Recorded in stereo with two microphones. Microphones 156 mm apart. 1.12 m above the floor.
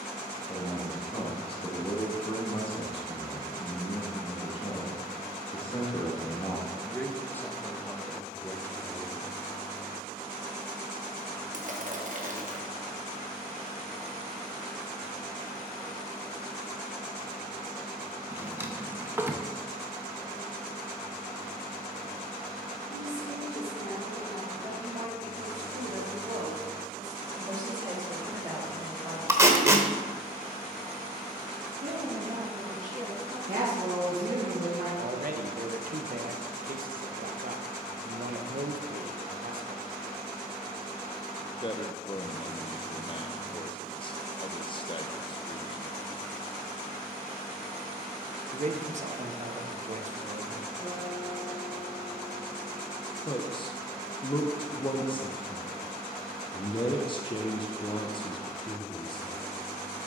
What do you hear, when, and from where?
0.5 s a man speaking: 35° left (ahead or behind), 1.6 m
6.8 s a man speaking: 15° left (ahead or behind), 0.8 m
11.5 s crushing: 55° right (ahead or behind), 1.0 m
18.3 s a drawer: 15° right (ahead or behind), 0.6 m
22.9 s a woman speaking: 85° left, 3.5 m
24.6 s a woman speaking: 45° right (ahead or behind), 2 m
27.4 s a woman speaking: 25° right (ahead or behind), 2 m
29.3 s tape being pulled: 20° right (ahead or behind), 0.9 m
31.8 s a woman speaking: 60° right (ahead or behind), 2.5 m
33.5 s a woman speaking: 50° right (ahead or behind), 1.3 m
35.0 s a man speaking: 65° right (ahead or behind), 0.6 m
41.6 s a man speaking: 35° left (ahead or behind), 0.6 m
48.5 s a man speaking: 50° right (ahead or behind), 0.7 m
50.8 s a guitar: 80° left, 4 m
53.3 s a man speaking: 30° left (ahead or behind), 0.6 m